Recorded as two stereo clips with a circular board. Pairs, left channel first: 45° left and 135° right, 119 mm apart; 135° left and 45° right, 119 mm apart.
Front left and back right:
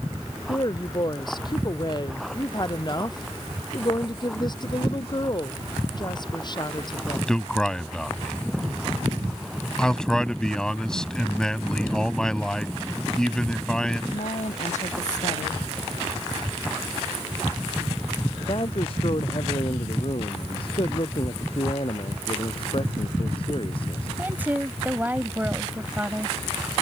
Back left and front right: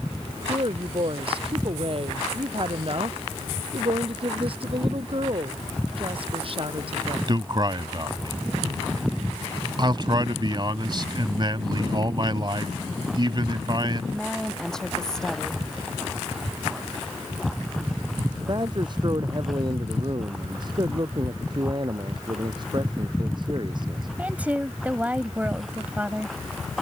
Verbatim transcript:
Here, you boys, keep away. You've had enough. You're going to give this to the little girl, Jasper shouted to them. Don't cry about it. I'll try to be honest and manly all my life, even if I am... Mom entered the study. Badger strode heavily into the room and stood looking at the two animals with an expression full of seriousness. Into the wide world, your father.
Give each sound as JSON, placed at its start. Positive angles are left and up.
{"t": 0.5, "sound": "a woman speaking", "azimuth_deg": -5}
{"t": 7.3, "sound": "a man speaking", "azimuth_deg": -35}
{"t": 14.1, "sound": "a woman speaking", "azimuth_deg": 50}
{"t": 18.4, "sound": "a man speaking", "azimuth_deg": 5}
{"t": 24.2, "sound": "a woman speaking", "azimuth_deg": -95}